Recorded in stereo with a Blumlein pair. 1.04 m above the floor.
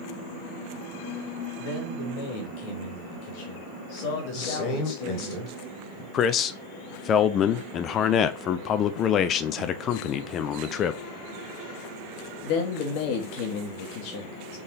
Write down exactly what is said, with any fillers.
Then the maid came into the kitchen, saw the same instant. Priss, Feldman, and Harnett from Public Relations had accompanied him on the trip. Then the maid came into the kitchen,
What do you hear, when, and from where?
1.6 s a man speaking: 45° left, 1.7 m
4.3 s a man speaking: 35° left, 1.7 m
6.1 s a man speaking: 30° left, 0.5 m
12.4 s a man speaking: 45° left, 1.2 m